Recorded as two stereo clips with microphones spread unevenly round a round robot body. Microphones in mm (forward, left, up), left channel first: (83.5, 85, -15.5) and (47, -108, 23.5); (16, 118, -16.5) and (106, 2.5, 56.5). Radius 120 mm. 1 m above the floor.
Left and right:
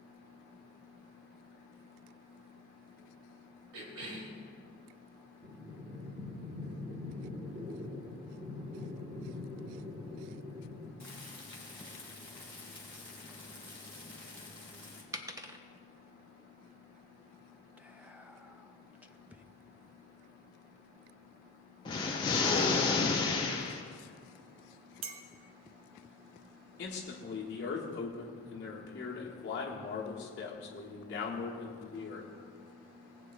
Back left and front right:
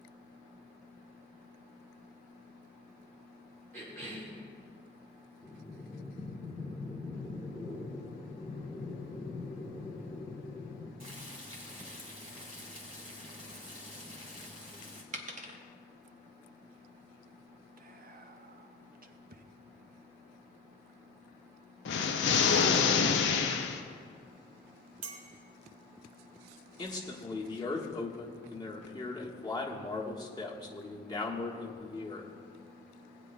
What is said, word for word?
Instantly the earth opened, and there appeared a flight of marble steps leading downward into the earth.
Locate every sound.
3.7 s a cough: 115° right, 2 m
5.4 s breathing: 150° right, 0.9 m
11.0 s boiling: straight ahead, 2.5 m
15.1 s a dropped coin: 30° right, 0.8 m
17.8 s whispering: 10° right, 0.7 m
21.9 s an explosion: 155° left, 0.5 m
25.0 s a clink: 80° right, 0.8 m
26.8 s a man speaking: 85° left, 1.3 m